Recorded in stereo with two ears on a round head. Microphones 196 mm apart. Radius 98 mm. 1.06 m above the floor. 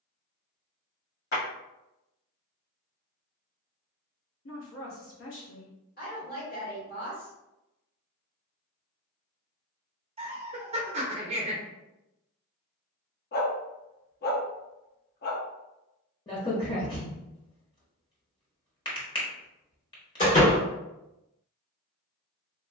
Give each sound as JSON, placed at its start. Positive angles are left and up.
{"t": 1.3, "sound": "a clap", "side_deg": 55, "distance_m": 1.4}
{"t": 4.5, "sound": "a woman speaking", "side_deg": 60, "distance_m": 1.0}
{"t": 6.0, "sound": "a woman speaking", "side_deg": 40, "distance_m": 1.8}
{"t": 10.2, "sound": "laughter", "side_deg": -25, "distance_m": 0.7}
{"t": 13.3, "sound": "a dog barking", "side_deg": 45, "distance_m": 0.6}
{"t": 16.3, "sound": "a crack", "side_deg": 20, "distance_m": 1.1}
{"t": 20.2, "sound": "a door slam", "side_deg": 35, "distance_m": 1.4}